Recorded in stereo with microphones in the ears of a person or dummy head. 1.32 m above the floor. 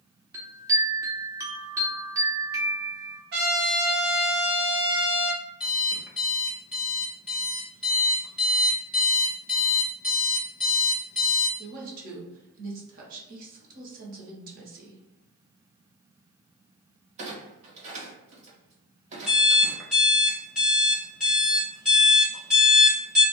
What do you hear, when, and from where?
0.3 s a chime: 15° right (ahead or behind), 0.6 m
3.3 s a trumpet: 55° right (ahead or behind), 0.9 m
5.6 s an alarm clock: 5° right (ahead or behind), 0.7 m
11.6 s a woman speaking: 45° right (ahead or behind), 0.9 m
17.2 s a clunk: 35° right (ahead or behind), 0.9 m
19.3 s an alarm clock: 5° right (ahead or behind), 0.8 m